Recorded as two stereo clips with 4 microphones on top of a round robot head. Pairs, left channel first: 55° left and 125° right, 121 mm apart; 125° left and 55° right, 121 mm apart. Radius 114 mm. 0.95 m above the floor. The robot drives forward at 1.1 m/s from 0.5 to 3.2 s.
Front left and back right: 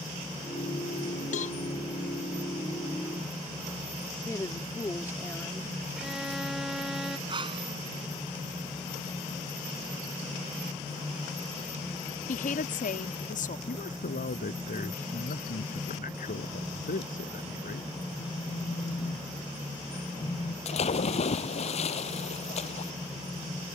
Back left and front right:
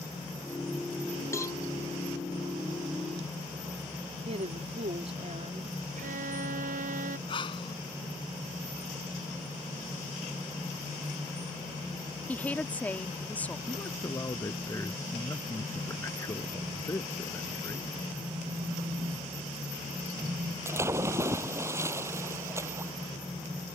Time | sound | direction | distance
1.3 | a cowbell | 60° left | ?
4.2 | a woman speaking | 15° right | ?
6.0 | a violin | 40° right | ?
7.3 | breathing | straight behind | ?
12.3 | a woman speaking | 50° left | ?
13.7 | a man speaking | 55° left | ?
18.2 | a phone buzzing | 10° left | ?
20.6 | a splash | 15° left | ?